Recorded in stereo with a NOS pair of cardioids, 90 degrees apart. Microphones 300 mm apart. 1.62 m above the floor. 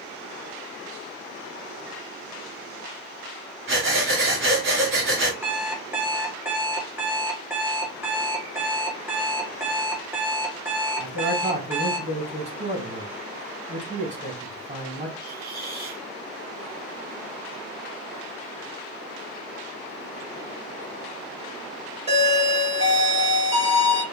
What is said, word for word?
After our talk, we went together to explore the world, which we expected to find much.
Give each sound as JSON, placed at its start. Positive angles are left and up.
{"t": 3.7, "sound": "breathing", "azimuth_deg": -40, "distance_m": 3.0}
{"t": 5.4, "sound": "an alarm clock", "azimuth_deg": -5, "distance_m": 3.0}
{"t": 11.0, "sound": "a man speaking", "azimuth_deg": -25, "distance_m": 4.0}
{"t": 15.2, "sound": "a hiss", "azimuth_deg": -30, "distance_m": 4.0}
{"t": 22.1, "sound": "a doorbell", "azimuth_deg": -20, "distance_m": 4.0}